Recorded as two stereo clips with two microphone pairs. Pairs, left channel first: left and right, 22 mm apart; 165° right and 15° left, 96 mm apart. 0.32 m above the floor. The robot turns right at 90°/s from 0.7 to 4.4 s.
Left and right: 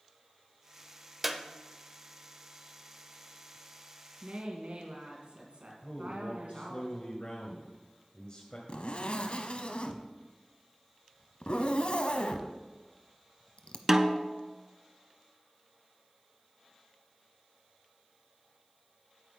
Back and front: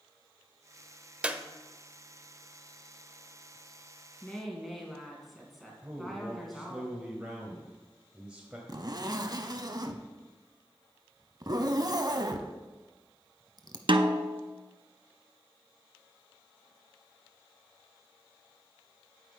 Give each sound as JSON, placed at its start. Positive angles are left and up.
{"t": 1.2, "sound": "a clap", "azimuth_deg": -40, "distance_m": 0.7}
{"t": 4.2, "sound": "a woman speaking", "azimuth_deg": -90, "distance_m": 2.5}
{"t": 5.8, "sound": "a man speaking", "azimuth_deg": 95, "distance_m": 1.4}
{"t": 8.7, "sound": "a zipper", "azimuth_deg": 60, "distance_m": 0.8}
{"t": 13.9, "sound": "a snare drum", "azimuth_deg": -10, "distance_m": 0.7}